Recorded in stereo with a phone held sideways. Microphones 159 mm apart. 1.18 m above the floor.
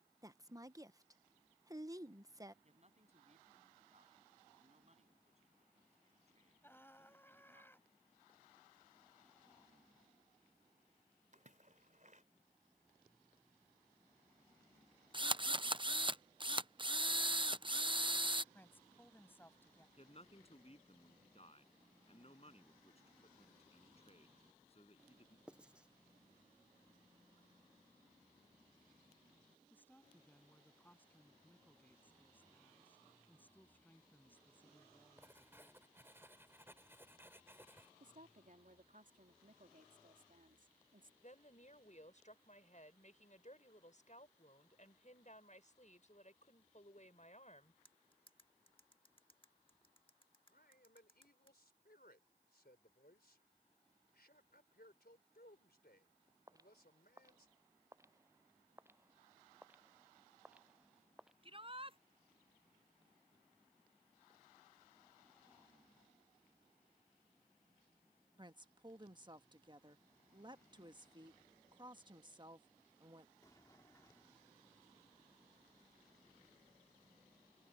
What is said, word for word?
That's my gift. Helene said... You have nothing to weep about. No money in the kitchen. Ah! Prince pulled himself together. He had nothing to leave them when he died, and no money with which to put him into any trade, so that he didn't... He stopped again where the postern of Micklegate still stands, and still strengthens the city wall. He stopped again where the postern of Micklegate still stands. And st then the near wheel struck my head, making a dirty little scalp wound, and pinned down my sleeve so that I couldn't pull away my arm. I am an evil spirit, said the voice. Shut up here till doomsday, unless a man's... Get off! Prince pulled himself together, leapt to his feet, crossed himself, and went...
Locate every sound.
0.2 s a woman speaking: 20° right (ahead or behind)
2.6 s a man speaking: 45° right (ahead or behind)
6.6 s a scream: 15° left (ahead or behind)
11.3 s a splash: 55° right (ahead or behind)
15.1 s a drill: 30° right (ahead or behind)
18.5 s a woman speaking: 15° left (ahead or behind)
20.0 s a man speaking: 40° left (ahead or behind)
25.5 s writing: 5° right (ahead or behind)
29.7 s a woman speaking: 10° left (ahead or behind)
35.2 s writing: 15° right (ahead or behind)
38.0 s a woman speaking: 55° right (ahead or behind)
41.2 s a woman speaking: 50° left (ahead or behind)
47.9 s cutlery clinking: 35° left (ahead or behind)
50.5 s a man speaking: 85° left
56.5 s footsteps: 25° right (ahead or behind); by 61.3 s 5° right (ahead or behind)
61.4 s a shout: 35° right (ahead or behind)
68.4 s a woman speaking: 30° right (ahead or behind)
73.4 s a sliding door: 20° left (ahead or behind)